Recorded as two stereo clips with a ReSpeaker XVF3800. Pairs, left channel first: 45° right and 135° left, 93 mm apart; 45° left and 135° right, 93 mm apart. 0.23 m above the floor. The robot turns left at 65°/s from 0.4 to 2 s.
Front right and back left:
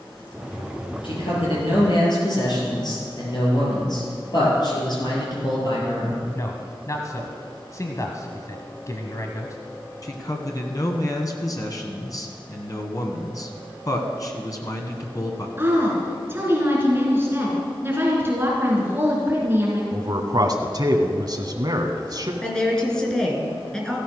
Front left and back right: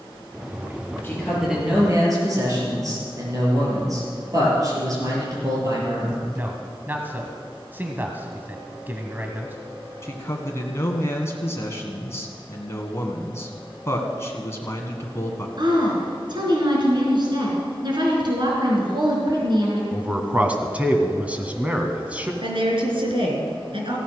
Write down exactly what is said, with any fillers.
She coveted no man's possessions, and no woman's, but she was minded to hold by her own. No, not so. Sing thus, he said, giving the right note. She coveted no man's possessions, and no woman's, but she was minded to hold by her own. Ah, tell me how I can manage that. And if I have to walk around the whole of Brittany, I might... Over across the table, Missus Meredith shook... And there it is today, an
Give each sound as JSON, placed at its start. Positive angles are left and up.
{"t": 1.0, "sound": "a man speaking", "azimuth_deg": -20, "distance_m": 6.0}
{"t": 6.3, "sound": "a man speaking", "azimuth_deg": -75, "distance_m": 1.2}
{"t": 10.0, "sound": "a man speaking", "azimuth_deg": -10, "distance_m": 1.7}
{"t": 15.6, "sound": "a woman speaking", "azimuth_deg": -165, "distance_m": 3.5}
{"t": 19.9, "sound": "a man speaking", "azimuth_deg": 155, "distance_m": 1.6}
{"t": 22.4, "sound": "a woman speaking", "azimuth_deg": -130, "distance_m": 3.0}